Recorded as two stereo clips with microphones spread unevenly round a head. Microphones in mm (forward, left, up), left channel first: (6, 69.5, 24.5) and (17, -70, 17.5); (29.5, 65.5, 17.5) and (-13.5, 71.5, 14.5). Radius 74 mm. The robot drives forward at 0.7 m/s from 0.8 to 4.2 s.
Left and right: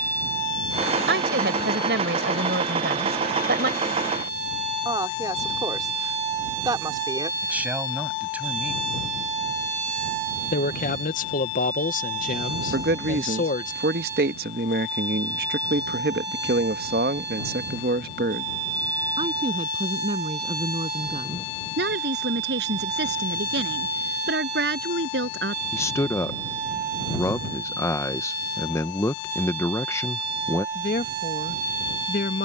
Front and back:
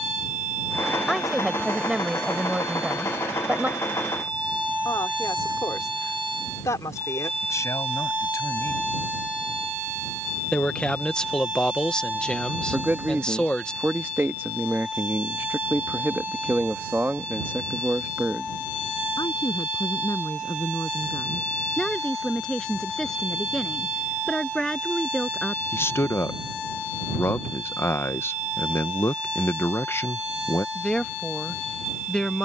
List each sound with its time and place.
1.1 s a woman speaking: 100° right; by 3.7 s 110° right
4.8 s a woman speaking: 20° right
7.4 s a man speaking: 5° right
10.5 s a man speaking: 65° left
12.7 s a man speaking: 110° right
19.2 s a woman speaking: 35° right
21.8 s a woman speaking: 95° right
25.7 s a man speaking: 25° left
30.8 s a woman speaking: 65° left